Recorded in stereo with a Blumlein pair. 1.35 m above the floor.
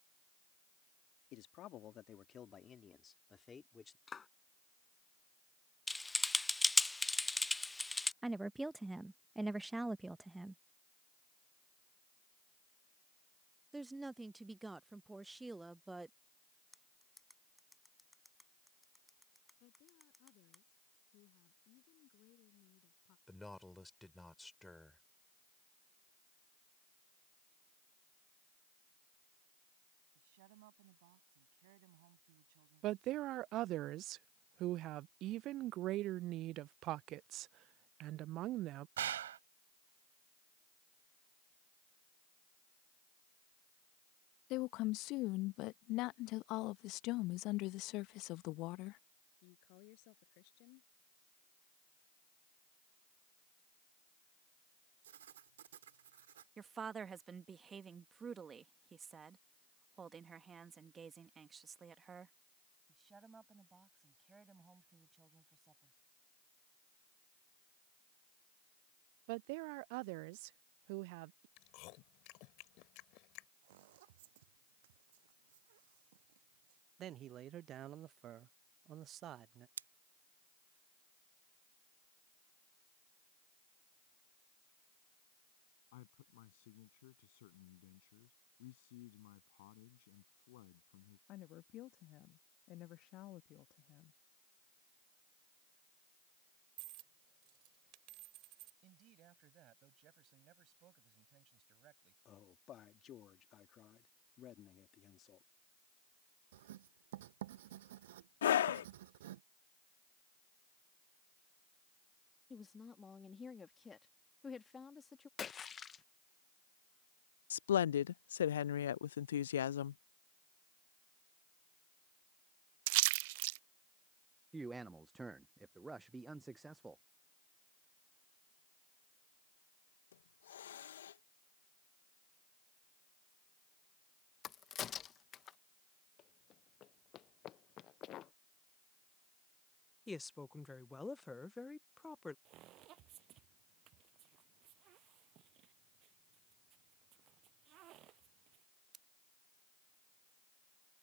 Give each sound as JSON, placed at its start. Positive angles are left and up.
{"t": 1.3, "sound": "a man speaking", "azimuth_deg": 35}
{"t": 4.1, "sound": "a clap", "azimuth_deg": 20}
{"t": 5.9, "sound": "typing on a keyboard", "azimuth_deg": 5}
{"t": 8.2, "sound": "a woman speaking", "azimuth_deg": -5}
{"t": 13.7, "sound": "a woman speaking", "azimuth_deg": -5}
{"t": 16.7, "sound": "cutlery clinking", "azimuth_deg": 0}
{"t": 19.6, "sound": "a woman speaking", "azimuth_deg": 40}
{"t": 23.3, "sound": "a man speaking", "azimuth_deg": 5}
{"t": 30.1, "sound": "a woman speaking", "azimuth_deg": -50}
{"t": 32.8, "sound": "a woman speaking", "azimuth_deg": -35}
{"t": 39.0, "sound": "a gunshot", "azimuth_deg": -60}
{"t": 44.5, "sound": "a woman speaking", "azimuth_deg": 40}
{"t": 49.4, "sound": "a woman speaking", "azimuth_deg": 45}
{"t": 55.0, "sound": "writing", "azimuth_deg": -60}
{"t": 56.6, "sound": "a woman speaking", "azimuth_deg": -20}
{"t": 62.9, "sound": "a woman speaking", "azimuth_deg": -15}
{"t": 69.3, "sound": "a woman speaking", "azimuth_deg": -45}
{"t": 71.6, "sound": "chewing", "azimuth_deg": 40}
{"t": 73.6, "sound": "footsteps", "azimuth_deg": -55}
{"t": 77.0, "sound": "a man speaking", "azimuth_deg": -30}
{"t": 79.8, "sound": "scissors", "azimuth_deg": -70}
{"t": 85.9, "sound": "a man speaking", "azimuth_deg": 50}
{"t": 91.3, "sound": "a woman speaking", "azimuth_deg": 35}
{"t": 96.8, "sound": "a dropped coin", "azimuth_deg": -40}
{"t": 98.8, "sound": "a man speaking", "azimuth_deg": -35}
{"t": 102.2, "sound": "a man speaking", "azimuth_deg": 30}
{"t": 106.5, "sound": "writing", "azimuth_deg": -55}
{"t": 108.4, "sound": "a scream", "azimuth_deg": 60}
{"t": 112.5, "sound": "a woman speaking", "azimuth_deg": 15}
{"t": 115.4, "sound": "a splash", "azimuth_deg": 20}
{"t": 117.5, "sound": "a woman speaking", "azimuth_deg": 65}
{"t": 122.9, "sound": "a splash", "azimuth_deg": -50}
{"t": 124.5, "sound": "a man speaking", "azimuth_deg": -10}
{"t": 130.1, "sound": "a hiss", "azimuth_deg": 65}
{"t": 134.4, "sound": "a crack", "azimuth_deg": 25}
{"t": 136.2, "sound": "running footsteps", "azimuth_deg": 30}
{"t": 140.1, "sound": "a woman speaking", "azimuth_deg": 10}
{"t": 142.4, "sound": "footsteps", "azimuth_deg": -35}
{"t": 148.9, "sound": "scissors", "azimuth_deg": -30}